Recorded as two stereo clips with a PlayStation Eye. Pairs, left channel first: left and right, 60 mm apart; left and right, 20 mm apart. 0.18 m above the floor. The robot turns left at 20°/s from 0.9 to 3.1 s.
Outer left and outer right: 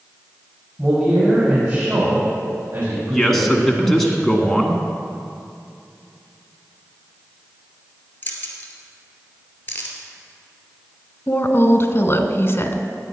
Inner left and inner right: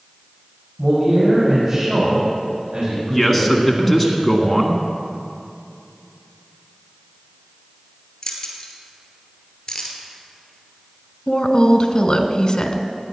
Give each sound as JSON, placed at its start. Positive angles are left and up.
{"t": 0.8, "sound": "a man speaking", "azimuth_deg": -20, "distance_m": 6.5}
{"t": 3.1, "sound": "a man speaking", "side_deg": 5, "distance_m": 2.0}
{"t": 8.2, "sound": "keys jangling", "side_deg": 30, "distance_m": 2.5}
{"t": 11.3, "sound": "a woman speaking", "side_deg": 40, "distance_m": 1.3}